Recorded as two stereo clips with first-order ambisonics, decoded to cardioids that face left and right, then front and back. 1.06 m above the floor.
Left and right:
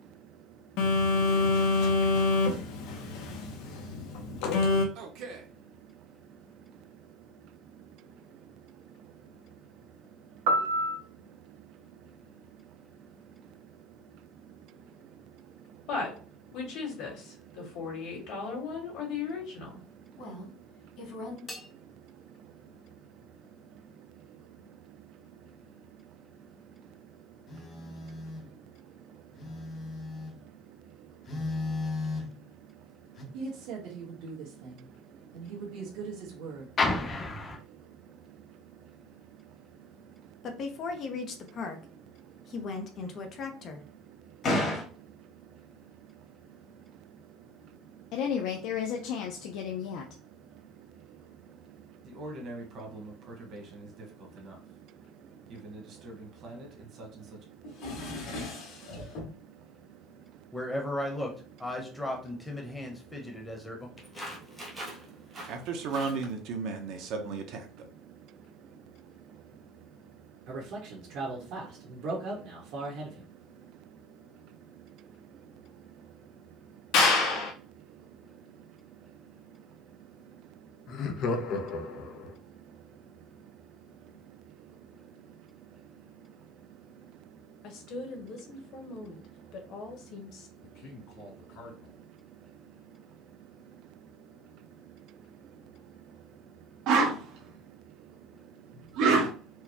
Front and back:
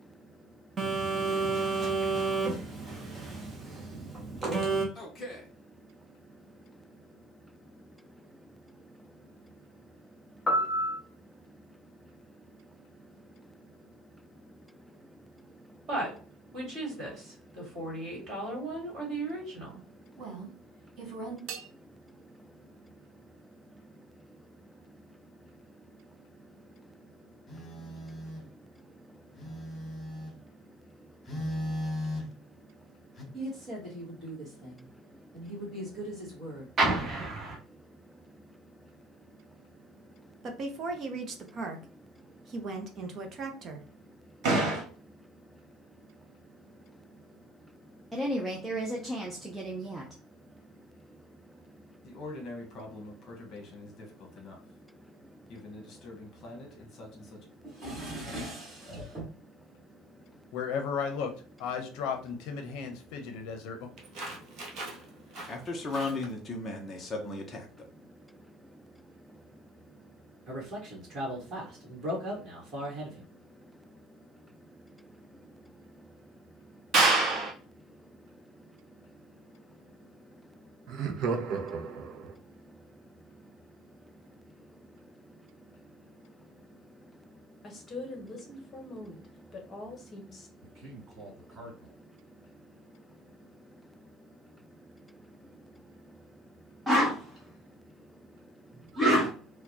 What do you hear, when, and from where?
0.8 s a phone buzzing: 110° left, 0.7 m
5.0 s a man speaking: 65° right, 1.0 m
10.5 s a piano: 80° right, 0.8 m
15.9 s a woman speaking: 120° left, 2 m
20.2 s a woman speaking: 125° left, 2.5 m
21.5 s a bell: 165° left, 0.6 m
27.5 s a phone buzzing: 60° left, 0.6 m
33.3 s a woman speaking: 85° right, 1.4 m
36.8 s an explosion: 130° left, 0.6 m
40.4 s a woman speaking: 130° left, 0.7 m
44.4 s a door slam: 150° left, 1.3 m
48.1 s a woman speaking: 95° left, 0.5 m
52.0 s a man speaking: 45° right, 1.2 m
57.6 s a drawer: 115° left, 2.0 m
60.5 s a man speaking: 5° left, 0.7 m
64.0 s footsteps: 160° left, 1.4 m; by 66.3 s 120° right, 1.8 m
65.5 s a man speaking: 70° right, 0.7 m
70.5 s a man speaking: 115° right, 1.4 m
76.9 s a clap: 120° left, 1.1 m
80.9 s laughter: 135° left, 0.6 m
87.6 s a woman speaking: 65° left, 1.0 m
90.6 s a man speaking: 120° left, 2.5 m
96.9 s a whoosh: 100° right, 1.0 m